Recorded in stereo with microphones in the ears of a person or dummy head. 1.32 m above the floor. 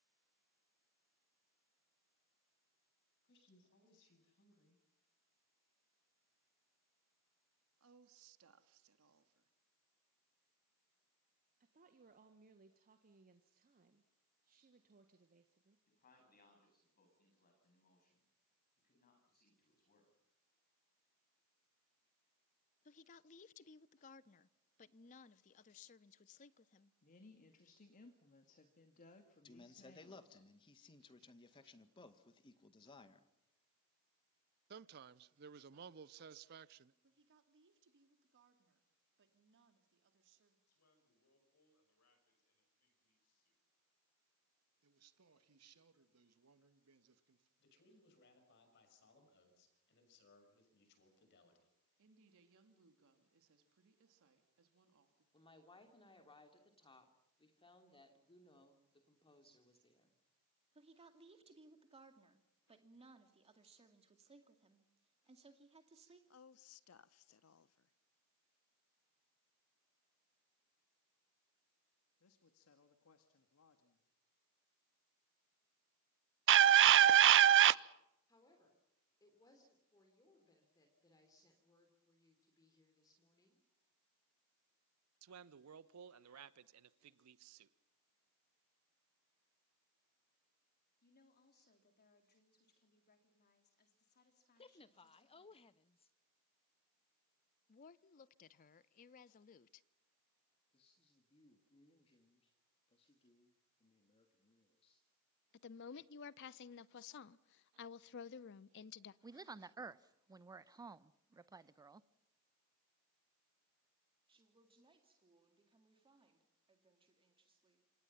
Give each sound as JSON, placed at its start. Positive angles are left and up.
{"t": 3.2, "sound": "a woman speaking", "side_deg": 60, "distance_m": 8.5}
{"t": 7.8, "sound": "a woman speaking", "side_deg": -80, "distance_m": 2.0}
{"t": 11.6, "sound": "a woman speaking", "side_deg": -40, "distance_m": 1.5}
{"t": 15.9, "sound": "a man speaking", "side_deg": 50, "distance_m": 9.0}
{"t": 22.9, "sound": "a woman speaking", "side_deg": 40, "distance_m": 0.9}
{"t": 27.0, "sound": "a woman speaking", "side_deg": 40, "distance_m": 2.0}
{"t": 29.4, "sound": "a man speaking", "side_deg": 25, "distance_m": 1.9}
{"t": 34.7, "sound": "a man speaking", "side_deg": -50, "distance_m": 0.8}
{"t": 37.0, "sound": "a woman speaking", "side_deg": -60, "distance_m": 3.0}
{"t": 40.7, "sound": "a man speaking", "side_deg": 85, "distance_m": 7.5}
{"t": 44.8, "sound": "a man speaking", "side_deg": -75, "distance_m": 2.0}
{"t": 47.6, "sound": "a man speaking", "side_deg": 55, "distance_m": 6.5}
{"t": 52.0, "sound": "a woman speaking", "side_deg": -65, "distance_m": 2.5}
{"t": 55.3, "sound": "a woman speaking", "side_deg": 30, "distance_m": 3.0}
{"t": 60.8, "sound": "a woman speaking", "side_deg": -25, "distance_m": 2.5}
{"t": 66.3, "sound": "a woman speaking", "side_deg": 75, "distance_m": 1.0}
{"t": 72.2, "sound": "a man speaking", "side_deg": 80, "distance_m": 1.6}
{"t": 76.5, "sound": "a scream", "side_deg": -55, "distance_m": 0.7}
{"t": 78.3, "sound": "a woman speaking", "side_deg": 20, "distance_m": 3.5}
{"t": 85.2, "sound": "a man speaking", "side_deg": -75, "distance_m": 1.0}
{"t": 91.0, "sound": "a woman speaking", "side_deg": 55, "distance_m": 3.5}
{"t": 94.6, "sound": "a woman speaking", "side_deg": 30, "distance_m": 0.8}
{"t": 97.7, "sound": "a woman speaking", "side_deg": 40, "distance_m": 0.7}
{"t": 100.7, "sound": "a man speaking", "side_deg": 30, "distance_m": 2.5}
{"t": 105.5, "sound": "a woman speaking", "side_deg": 60, "distance_m": 0.8}
{"t": 109.2, "sound": "a woman speaking", "side_deg": -15, "distance_m": 0.7}
{"t": 114.3, "sound": "a woman speaking", "side_deg": -20, "distance_m": 3.5}